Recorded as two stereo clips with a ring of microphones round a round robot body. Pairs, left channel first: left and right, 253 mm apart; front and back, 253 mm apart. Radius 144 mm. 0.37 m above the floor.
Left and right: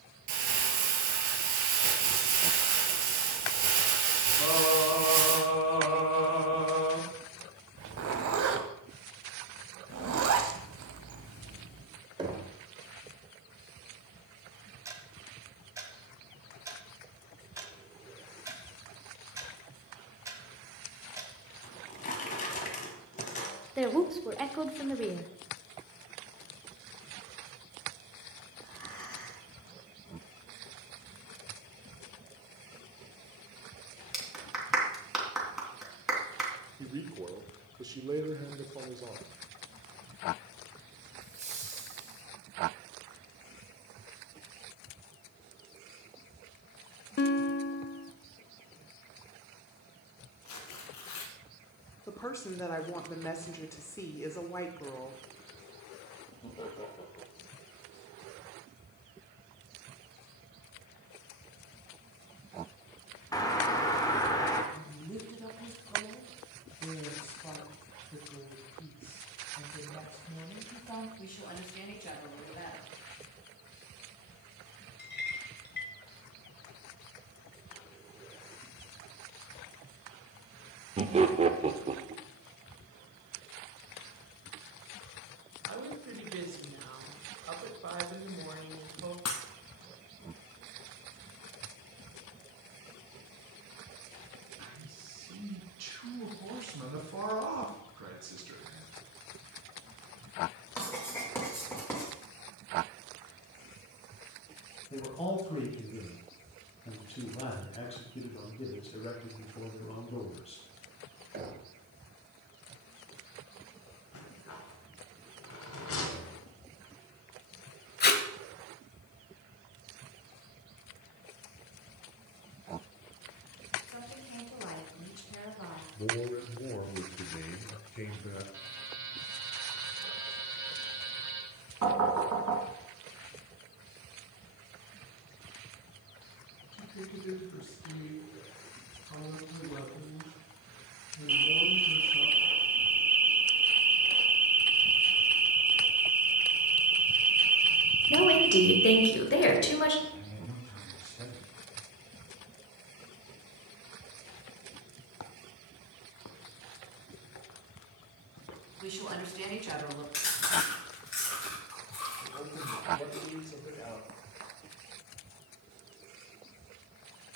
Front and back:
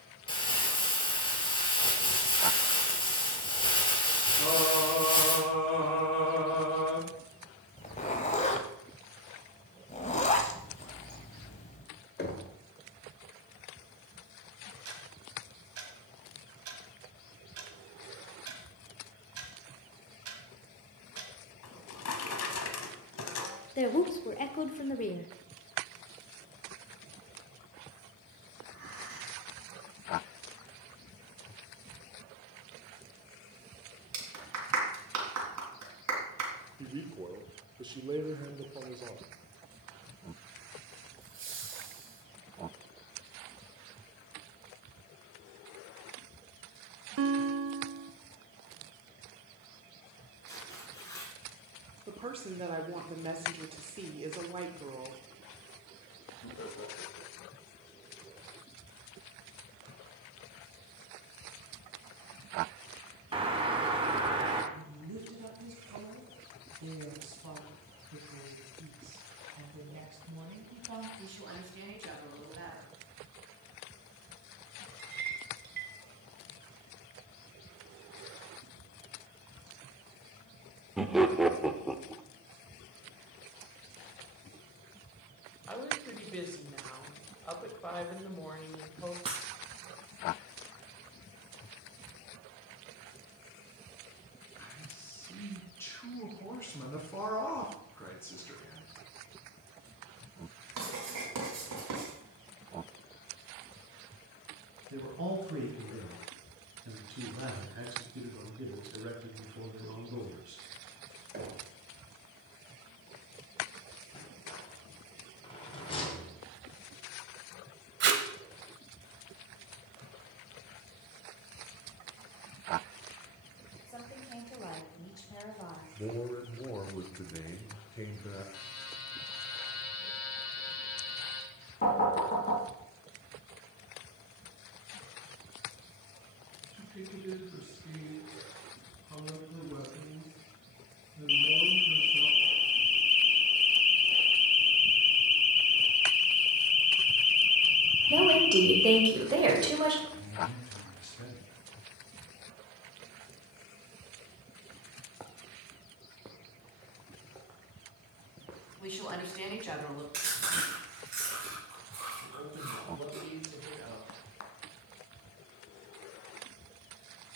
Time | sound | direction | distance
0.3 | crumpling | 70° right | 2.5 m
4.4 | singing | 85° left | 3 m
7.8 | a zipper | 60° right | 1.1 m
12.2 | knocking | 25° right | 1.3 m
14.8 | ticking | 165° right | 1.7 m
21.6 | a drawer | 30° left | 1.1 m
23.8 | a woman speaking | 5° right | 0.9 m
28.5 | breathing | 160° left | 4.5 m
34.1 | a clap | straight behind | 3 m
36.8 | a man speaking | 140° right | 1.1 m
41.2 | laughter | 150° right | 2.5 m
47.2 | a guitar | 140° left | 0.5 m
50.5 | tearing paper | 80° left | 1.7 m
52.1 | a woman speaking | 155° left | 0.8 m
56.4 | laughter | 20° left | 2 m
63.3 | a doorbell | 145° left | 1.3 m
64.7 | a woman speaking | 170° left | 3 m
71.2 | a woman speaking | 140° left | 3 m
75.0 | a clink | 130° left | 1.3 m
81.0 | laughter | 90° right | 0.9 m
85.7 | a woman speaking | 85° right | 2.5 m
89.2 | breaking glass | 110° left | 1.8 m
94.6 | a man speaking | 80° right | 4 m
100.8 | writing | 170° left | 4 m
104.9 | a man speaking | 155° left | 2 m
111.3 | knocking | 135° right | 2.0 m
114.1 | a rattle | 70° left | 1.5 m
118.0 | tape being pulled | 135° left | 1.0 m
123.9 | a woman speaking | 75° left | 2 m
126.0 | a man speaking | 65° left | 1.0 m
128.5 | a buzzer | 10° right | 1.7 m
131.8 | knocking | 55° right | 3 m
136.7 | a woman speaking | 100° left | 4.5 m
141.3 | an alarm | 15° right | 0.7 m
148.1 | a woman speaking | 110° left | 2 m
150.1 | a man speaking | 10° left | 2.5 m
155.2 | footsteps | 95° left | 0.7 m
158.8 | a woman speaking | 85° right | 3 m
160.1 | chewing | 120° left | 5.5 m
162.2 | a man speaking | 165° left | 2.5 m
164.1 | a crack | 30° right | 1.1 m